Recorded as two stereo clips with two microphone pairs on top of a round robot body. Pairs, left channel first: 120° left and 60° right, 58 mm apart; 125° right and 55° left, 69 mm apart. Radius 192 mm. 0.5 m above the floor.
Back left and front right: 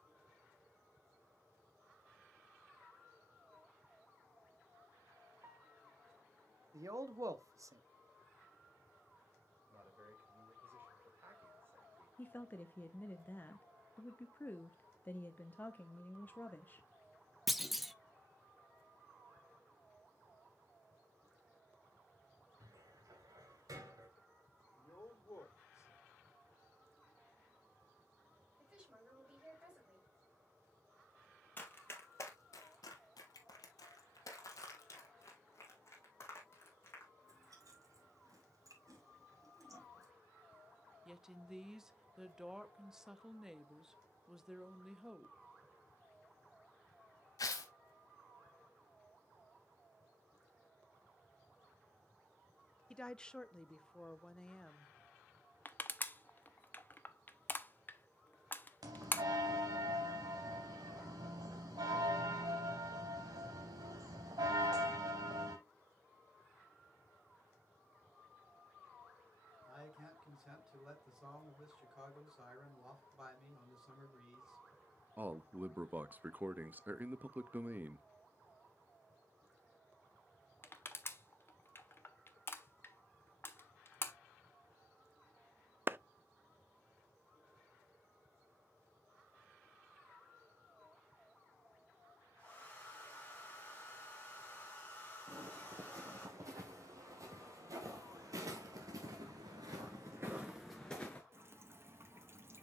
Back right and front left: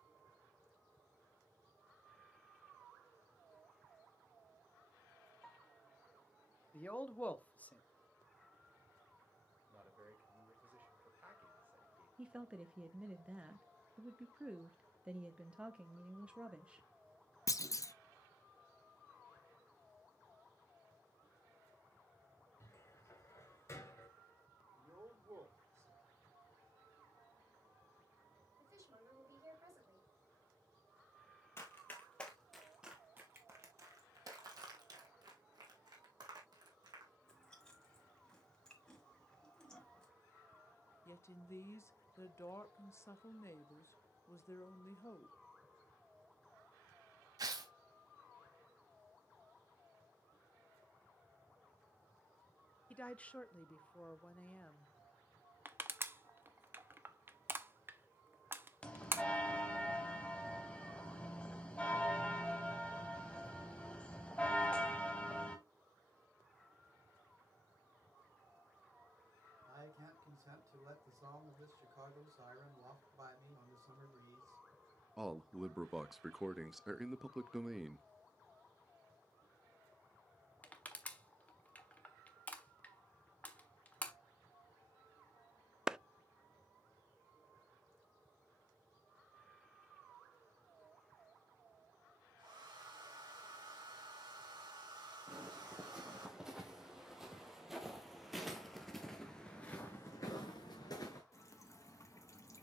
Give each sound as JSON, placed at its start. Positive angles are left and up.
{"t": 5.4, "sound": "a piano", "azimuth_deg": -35, "distance_m": 1.6}
{"t": 6.7, "sound": "a man speaking", "azimuth_deg": -55, "distance_m": 1.1}
{"t": 9.7, "sound": "a man speaking", "azimuth_deg": -5, "distance_m": 2.5}
{"t": 12.2, "sound": "a woman speaking", "azimuth_deg": 110, "distance_m": 1.1}
{"t": 17.5, "sound": "a clunk", "azimuth_deg": -155, "distance_m": 0.8}
{"t": 22.6, "sound": "a cupboard door", "azimuth_deg": -75, "distance_m": 1.8}
{"t": 24.8, "sound": "a man speaking", "azimuth_deg": 90, "distance_m": 3.0}
{"t": 28.6, "sound": "a woman speaking", "azimuth_deg": 15, "distance_m": 5.0}
{"t": 31.6, "sound": "running footsteps", "azimuth_deg": -175, "distance_m": 1.3}
{"t": 37.2, "sound": "chewing", "azimuth_deg": -45, "distance_m": 3.5}
{"t": 41.0, "sound": "a woman speaking", "azimuth_deg": -145, "distance_m": 1.2}
{"t": 47.4, "sound": "tearing paper", "azimuth_deg": 95, "distance_m": 0.5}
{"t": 52.9, "sound": "a woman speaking", "azimuth_deg": 170, "distance_m": 0.7}
{"t": 55.6, "sound": "crushing", "azimuth_deg": 90, "distance_m": 1.1}
{"t": 58.8, "sound": "a bell", "azimuth_deg": -55, "distance_m": 0.6}
{"t": 69.7, "sound": "a man speaking", "azimuth_deg": 25, "distance_m": 5.0}
{"t": 75.2, "sound": "a man speaking", "azimuth_deg": -15, "distance_m": 0.7}
{"t": 80.6, "sound": "crushing", "azimuth_deg": 170, "distance_m": 1.4}
{"t": 85.9, "sound": "a clap", "azimuth_deg": -15, "distance_m": 0.6}
{"t": 92.4, "sound": "a hair dryer", "azimuth_deg": 55, "distance_m": 3.5}
{"t": 95.3, "sound": "footsteps", "azimuth_deg": -25, "distance_m": 2.5}
{"t": 101.3, "sound": "dripping", "azimuth_deg": -95, "distance_m": 1.6}